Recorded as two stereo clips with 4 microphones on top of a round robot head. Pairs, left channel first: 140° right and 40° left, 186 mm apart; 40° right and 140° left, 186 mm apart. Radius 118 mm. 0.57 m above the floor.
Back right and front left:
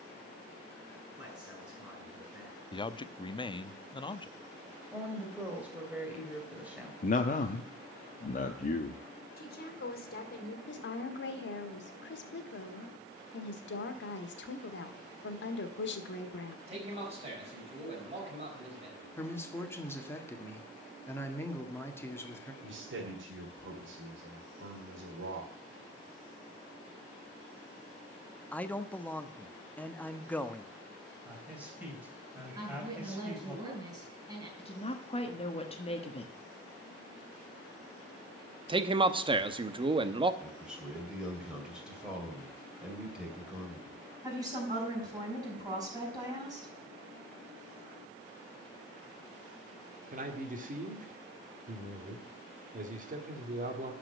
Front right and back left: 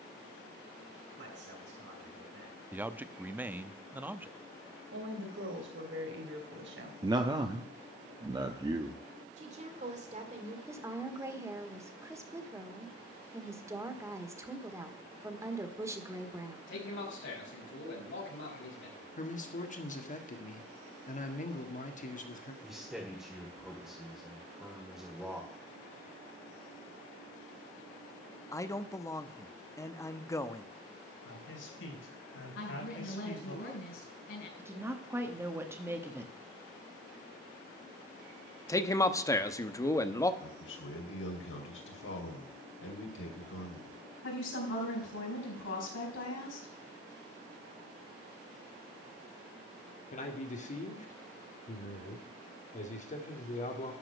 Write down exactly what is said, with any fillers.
The object remained an object. Only the girls were very eager for the shampoo. Not I. Not you. Chichampa was stepping. His own gray hair was crisply gray, and his dark eyes twinkled out from under bushy gray brow. Take him upstairs, you two, and lock him up in his bed. Her misfortunes affected me, and I mingled my tears with her. Be steady to your purposes and firm as a rock. I don't belong here, and I'm going. At his feet. I have written a letter to the organist, and I do not quite know what to make of it. Take him upstairs, you two, and lock him. Persuade the young countess to follow me, and we take a gun. Have you some other employment in prospect, I asked? Can I be deceived? He murmured, as he stepped into the oblong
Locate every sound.
1.2 s a man speaking: 125° left, 6 m
2.7 s a man speaking: 150° right, 0.6 m
4.9 s a woman speaking: 120° left, 3 m
7.0 s a man speaking: 160° right, 0.9 m
9.4 s a woman speaking: 170° right, 2.5 m
10.7 s a woman speaking: 145° right, 1.5 m
16.7 s a man speaking: 20° right, 5 m
19.2 s a man speaking: 70° right, 1.8 m
22.6 s a man speaking: 55° left, 2 m
28.5 s a man speaking: 75° right, 0.8 m
31.2 s a man speaking: 45° right, 4 m
32.5 s a woman speaking: 30° right, 6 m
34.6 s a woman speaking: 155° right, 1.4 m
38.7 s a man speaking: 15° left, 0.9 m
40.4 s a man speaking: 45° right, 2.5 m
44.2 s a woman speaking: 30° right, 5.5 m
50.1 s a man speaking: straight ahead, 2 m